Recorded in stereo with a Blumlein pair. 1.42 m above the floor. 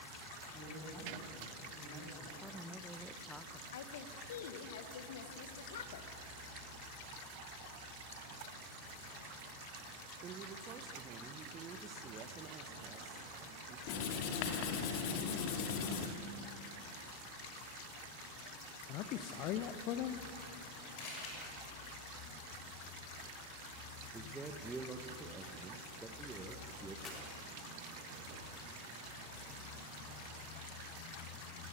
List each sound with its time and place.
0.5 s a man speaking: 15° left, 8 m
2.4 s a woman speaking: 5° left, 1.1 m
3.7 s a woman speaking: 60° left, 1.6 m
10.2 s a woman speaking: 25° right, 1.4 m
13.9 s writing: 45° left, 2 m
18.9 s a man speaking: 40° left, 0.9 m
21.0 s a camera shutter: 45° left, 6.5 m
24.1 s a man speaking: 10° right, 1.6 m
27.1 s a clap: 25° left, 4 m